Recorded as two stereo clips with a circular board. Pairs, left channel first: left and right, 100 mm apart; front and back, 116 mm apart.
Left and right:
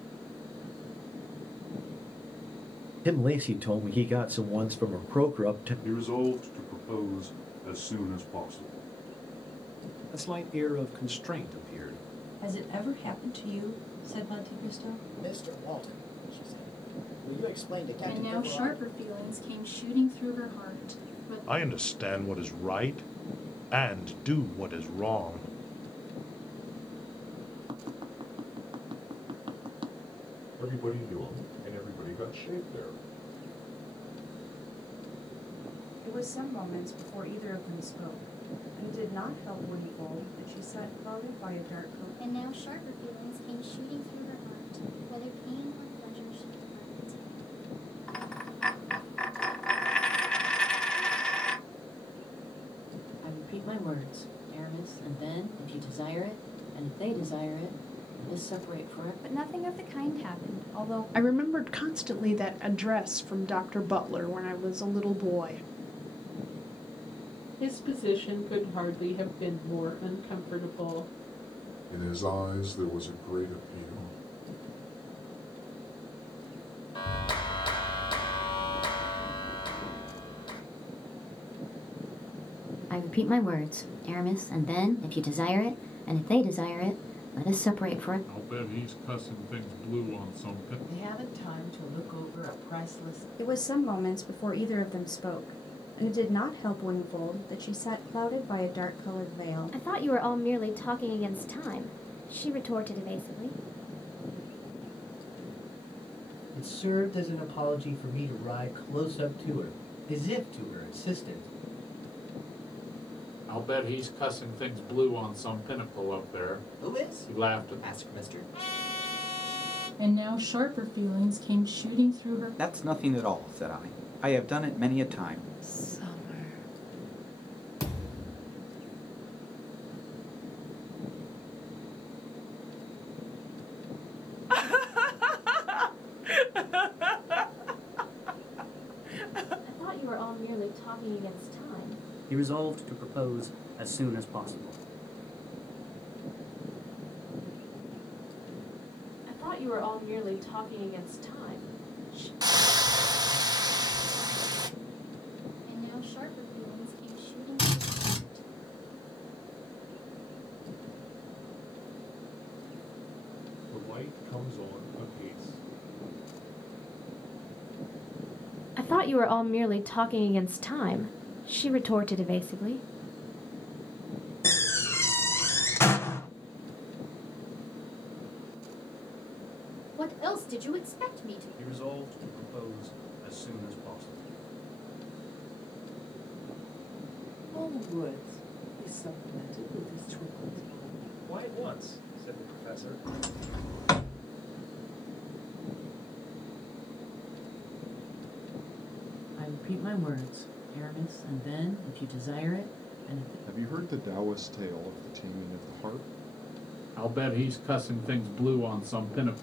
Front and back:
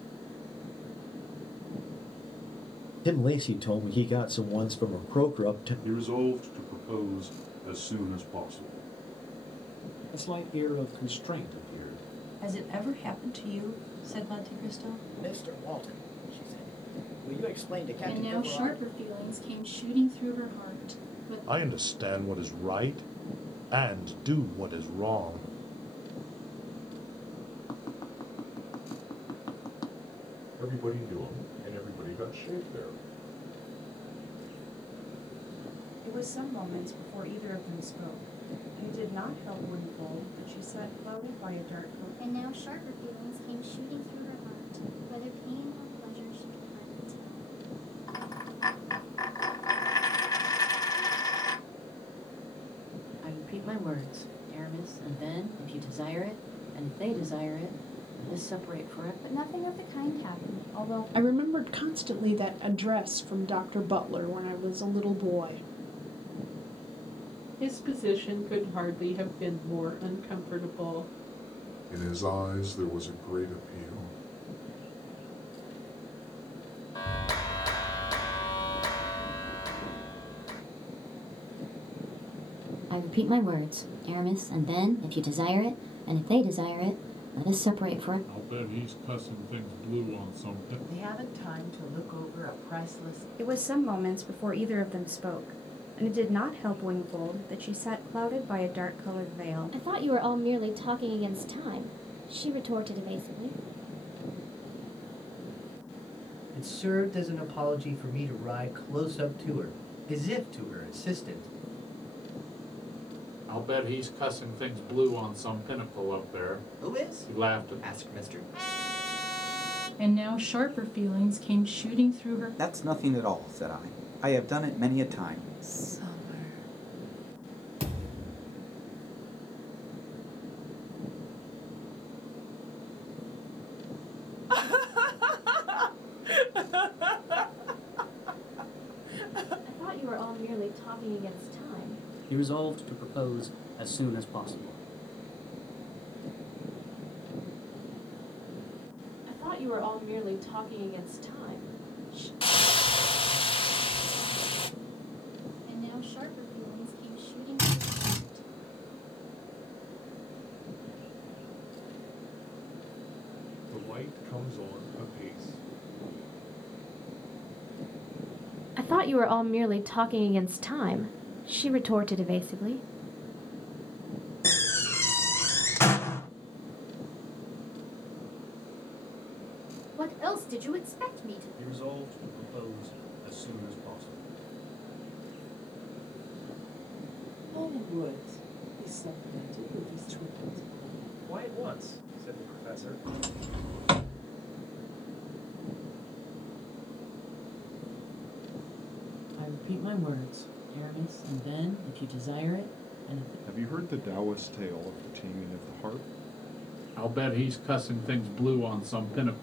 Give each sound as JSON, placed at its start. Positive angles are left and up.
{"t": 3.0, "sound": "a man speaking", "azimuth_deg": -20, "distance_m": 0.7}
{"t": 5.8, "sound": "a man speaking", "azimuth_deg": 155, "distance_m": 1.2}
{"t": 10.1, "sound": "a man speaking", "azimuth_deg": 0, "distance_m": 1.0}
{"t": 12.4, "sound": "a woman speaking", "azimuth_deg": 90, "distance_m": 2.0}
{"t": 15.2, "sound": "a man speaking", "azimuth_deg": 75, "distance_m": 1.1}
{"t": 18.1, "sound": "a woman speaking", "azimuth_deg": 150, "distance_m": 2.5}
{"t": 21.5, "sound": "a man speaking", "azimuth_deg": 165, "distance_m": 0.5}
{"t": 27.7, "sound": "tapping", "azimuth_deg": -55, "distance_m": 0.6}
{"t": 30.6, "sound": "a man speaking", "azimuth_deg": 120, "distance_m": 2.5}
{"t": 36.0, "sound": "a woman speaking", "azimuth_deg": 150, "distance_m": 2.0}
{"t": 42.2, "sound": "a woman speaking", "azimuth_deg": 115, "distance_m": 2.5}
{"t": 48.1, "sound": "a dropped coin", "azimuth_deg": 20, "distance_m": 0.7}
{"t": 53.2, "sound": "a woman speaking", "azimuth_deg": 100, "distance_m": 1.9}
{"t": 59.2, "sound": "a woman speaking", "azimuth_deg": 5, "distance_m": 0.8}
{"t": 61.1, "sound": "a woman speaking", "azimuth_deg": -170, "distance_m": 0.7}
{"t": 67.6, "sound": "a woman speaking", "azimuth_deg": 100, "distance_m": 1.3}
{"t": 71.9, "sound": "a man speaking", "azimuth_deg": 90, "distance_m": 1.7}
{"t": 77.0, "sound": "a clap", "azimuth_deg": 55, "distance_m": 1.3}
{"t": 82.9, "sound": "a woman speaking", "azimuth_deg": 165, "distance_m": 0.7}
{"t": 88.3, "sound": "a man speaking", "azimuth_deg": 170, "distance_m": 1.6}
{"t": 90.9, "sound": "a woman speaking", "azimuth_deg": 105, "distance_m": 3.0}
{"t": 93.4, "sound": "a woman speaking", "azimuth_deg": 110, "distance_m": 0.8}
{"t": 99.7, "sound": "a woman speaking", "azimuth_deg": 160, "distance_m": 0.7}
{"t": 106.5, "sound": "a man speaking", "azimuth_deg": 95, "distance_m": 2.0}
{"t": 113.5, "sound": "a man speaking", "azimuth_deg": 135, "distance_m": 2.0}
{"t": 116.8, "sound": "a man speaking", "azimuth_deg": 100, "distance_m": 1.9}
{"t": 118.5, "sound": "a trumpet", "azimuth_deg": 85, "distance_m": 1.4}
{"t": 120.0, "sound": "a woman speaking", "azimuth_deg": -100, "distance_m": 1.0}
{"t": 122.6, "sound": "a man speaking", "azimuth_deg": -150, "distance_m": 0.7}
{"t": 125.6, "sound": "whispering", "azimuth_deg": 160, "distance_m": 0.6}
{"t": 127.8, "sound": "a thud", "azimuth_deg": 150, "distance_m": 1.8}
{"t": 134.5, "sound": "laughter", "azimuth_deg": -160, "distance_m": 0.7}
{"t": 139.7, "sound": "a woman speaking", "azimuth_deg": 110, "distance_m": 1.2}
{"t": 142.3, "sound": "a man speaking", "azimuth_deg": -35, "distance_m": 0.7}
{"t": 149.3, "sound": "a woman speaking", "azimuth_deg": 145, "distance_m": 2.5}
{"t": 152.4, "sound": "a splash", "azimuth_deg": -40, "distance_m": 0.5}
{"t": 155.7, "sound": "a woman speaking", "azimuth_deg": 135, "distance_m": 2.5}
{"t": 157.6, "sound": "a drill", "azimuth_deg": 110, "distance_m": 2.5}
{"t": 163.7, "sound": "a man speaking", "azimuth_deg": 95, "distance_m": 2.0}
{"t": 168.8, "sound": "a woman speaking", "azimuth_deg": 130, "distance_m": 0.6}
{"t": 174.4, "sound": "a door slam", "azimuth_deg": 45, "distance_m": 0.5}
{"t": 180.0, "sound": "a woman speaking", "azimuth_deg": 105, "distance_m": 2.0}
{"t": 181.6, "sound": "a man speaking", "azimuth_deg": 175, "distance_m": 1.3}
{"t": 187.5, "sound": "a woman speaking", "azimuth_deg": 160, "distance_m": 1.1}
{"t": 191.3, "sound": "a man speaking", "azimuth_deg": 115, "distance_m": 1.6}
{"t": 193.1, "sound": "a sliding door", "azimuth_deg": 145, "distance_m": 1.0}
{"t": 199.4, "sound": "a woman speaking", "azimuth_deg": 155, "distance_m": 2.0}
{"t": 203.5, "sound": "a man speaking", "azimuth_deg": -120, "distance_m": 0.6}
{"t": 207.0, "sound": "a man speaking", "azimuth_deg": -110, "distance_m": 1.0}